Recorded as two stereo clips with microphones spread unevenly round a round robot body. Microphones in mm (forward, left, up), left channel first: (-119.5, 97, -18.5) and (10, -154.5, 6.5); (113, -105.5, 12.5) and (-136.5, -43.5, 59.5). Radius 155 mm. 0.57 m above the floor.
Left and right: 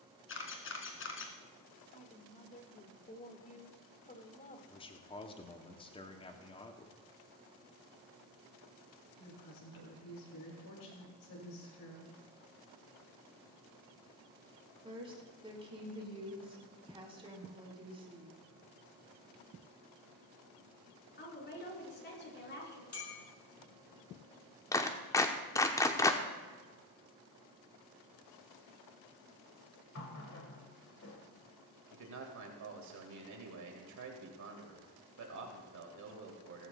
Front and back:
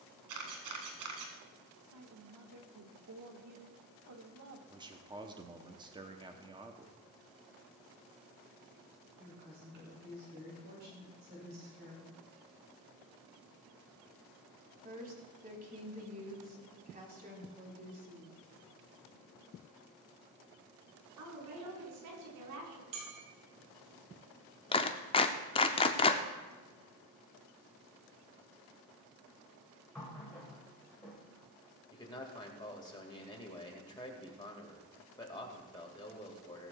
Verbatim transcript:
Mercer paused a moment, staring at me oddly. Your cousin Dorothy is very fortunate, said Missus Fairweather. First, there came the youths, Castor and Poleduce. I'll go right over to Spencer now after. He could not find Paula Sonia in any way and tried to be fond of her, but often felt ill will toward her.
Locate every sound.
0.3 s a camera shutter: 165° left, 2.5 m
1.9 s a woman speaking: 175° left, 1.9 m
4.7 s a man speaking: 90° left, 1.0 m
9.2 s a woman speaking: 105° left, 6.5 m
14.8 s a woman speaking: 135° right, 4.5 m
21.2 s a woman speaking: 170° left, 6 m
22.9 s a clink: 155° left, 4.5 m
24.7 s a clap: 45° left, 0.7 m
29.9 s a running tap: 70° left, 1.8 m
31.9 s a man speaking: 85° right, 2.5 m